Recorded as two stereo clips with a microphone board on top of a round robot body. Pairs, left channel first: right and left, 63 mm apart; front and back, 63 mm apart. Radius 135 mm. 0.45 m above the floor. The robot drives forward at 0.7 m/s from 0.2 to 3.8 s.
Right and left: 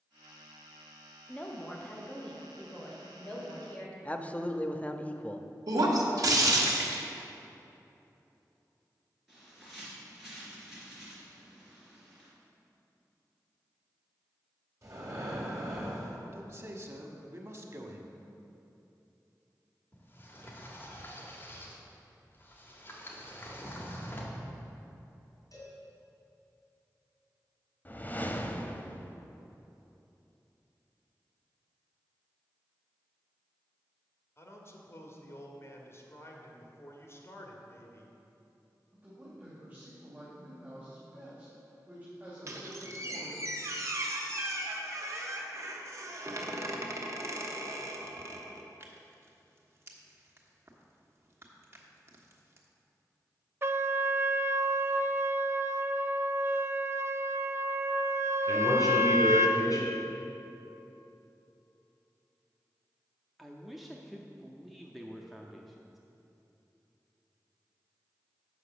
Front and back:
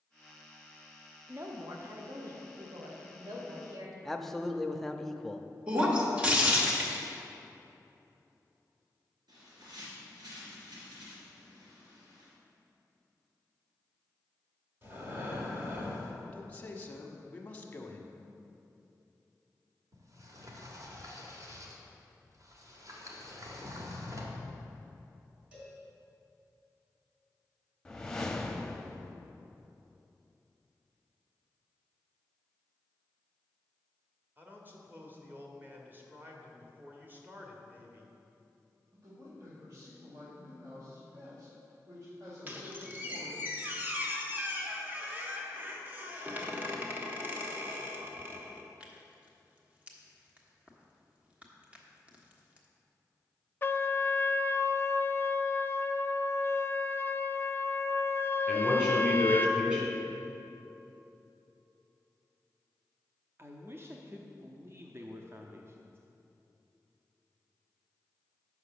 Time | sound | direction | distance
1.3 | a woman speaking | 150° right | 1.2 m
4.0 | a man speaking | 75° right | 0.7 m
5.7 | breaking glass | 110° left | 1.3 m
9.3 | a bird | 175° left | 3 m
14.8 | breathing | 130° left | 2.5 m
16.3 | a man speaking | 65° left | 1.4 m
19.9 | a sliding door | 150° right | 1.3 m
25.5 | a cowbell | 110° right | 3 m
27.9 | a whoosh | 70° right | 0.9 m
34.4 | a man speaking | 125° right | 1.7 m
38.9 | a man speaking | 155° left | 3 m
42.5 | a squeak | 125° left | 1.2 m
48.8 | tearing paper | 120° left | 1.4 m
53.6 | a trumpet | 50° left | 0.5 m
58.5 | a man speaking | 105° right | 3 m
63.4 | a man speaking | straight behind | 0.8 m